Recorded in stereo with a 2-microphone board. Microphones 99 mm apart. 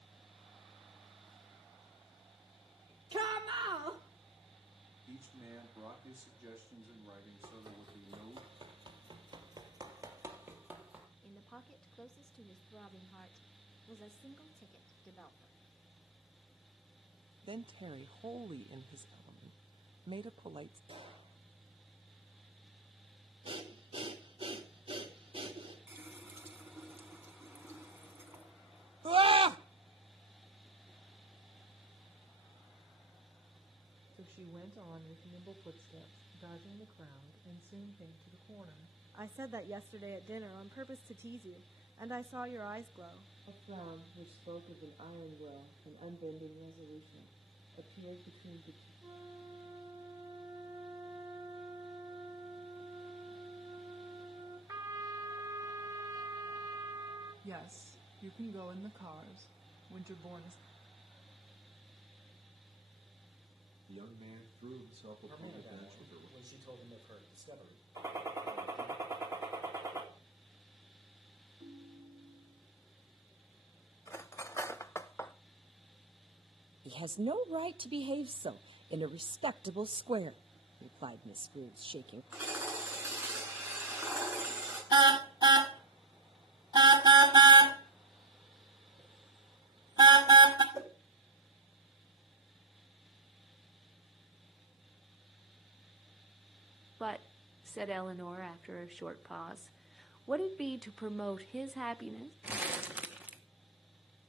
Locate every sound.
3.1 s a shout: 55° right (ahead or behind), 4 m
5.1 s a man speaking: 25° right (ahead or behind), 4.5 m
7.4 s running footsteps: 45° right (ahead or behind), 4 m; by 11.1 s 10° right (ahead or behind), 3.5 m
11.2 s a woman speaking: 5° left (ahead or behind), 3 m
17.4 s a woman speaking: 60° right (ahead or behind), 0.7 m
20.9 s a gunshot: 70° right (ahead or behind), 5 m
23.4 s breathing: 65° right (ahead or behind), 3.5 m
25.9 s a running tap: 25° right (ahead or behind), 3.5 m
29.1 s a scream: 60° right (ahead or behind), 0.9 m
34.1 s a woman speaking: 25° right (ahead or behind), 1.2 m
39.1 s a woman speaking: 25° right (ahead or behind), 0.7 m
43.5 s a woman speaking: 70° right (ahead or behind), 2 m
49.0 s a flute: 35° right (ahead or behind), 2.5 m
54.7 s a trumpet: 35° right (ahead or behind), 3 m
57.4 s a woman speaking: 30° right (ahead or behind), 1.9 m
63.9 s a man speaking: 90° right, 3 m
65.3 s a man speaking: 40° right (ahead or behind), 5.5 m
68.0 s a gunshot: 30° right (ahead or behind), 4 m
71.6 s a ringtone: 65° right (ahead or behind), 4.5 m
74.1 s cutlery clinking: 25° left (ahead or behind), 0.9 m
76.8 s a woman speaking: 60° right (ahead or behind), 0.6 m
82.3 s hammering: 20° right (ahead or behind), 9 m
84.9 s a car horn: 50° right (ahead or behind), 2.5 m
90.7 s a whoosh: 30° right (ahead or behind), 3 m
97.0 s a woman speaking: centre (ahead or behind), 1.2 m
102.4 s crumpling: 15° right (ahead or behind), 1.9 m